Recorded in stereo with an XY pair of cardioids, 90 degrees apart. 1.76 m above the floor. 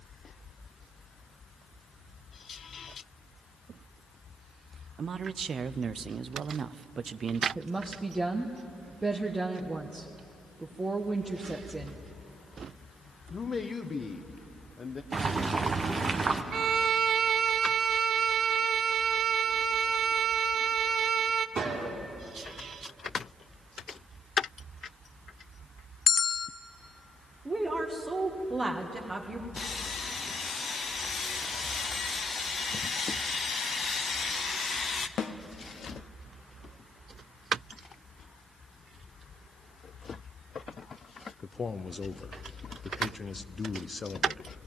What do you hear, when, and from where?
5.0 s a man speaking: 50° right, 0.7 m
7.5 s a woman speaking: 25° right, 1.4 m
13.3 s a man speaking: 45° left, 1.2 m
15.1 s boiling: 40° right, 1.3 m
16.5 s a violin: 55° right, 0.5 m
21.6 s a gunshot: 60° right, 2.5 m
26.1 s a bell: 50° left, 0.7 m
27.4 s a woman speaking: 20° right, 1.8 m
29.6 s sawing: 50° left, 0.8 m
35.2 s a snare drum: 65° left, 1.1 m
41.4 s a man speaking: 40° left, 0.7 m